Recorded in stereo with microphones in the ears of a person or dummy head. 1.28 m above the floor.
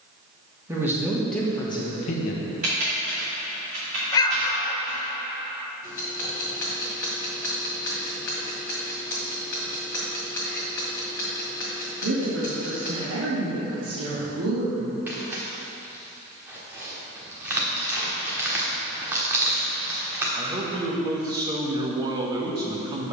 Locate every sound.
0.7 s a man speaking: 15° right (ahead or behind), 1.7 m; by 2.5 s 60° left (ahead or behind), 1.3 m
2.6 s typing on a keyboard: 50° right (ahead or behind), 2.5 m
4.1 s an explosion: 30° left (ahead or behind), 0.7 m
5.8 s ticking: 15° left (ahead or behind), 2.0 m
12.0 s a woman speaking: 75° right (ahead or behind), 2.0 m
15.1 s tearing paper: 15° right (ahead or behind), 1.4 m
20.4 s a man speaking: 25° right (ahead or behind), 1.0 m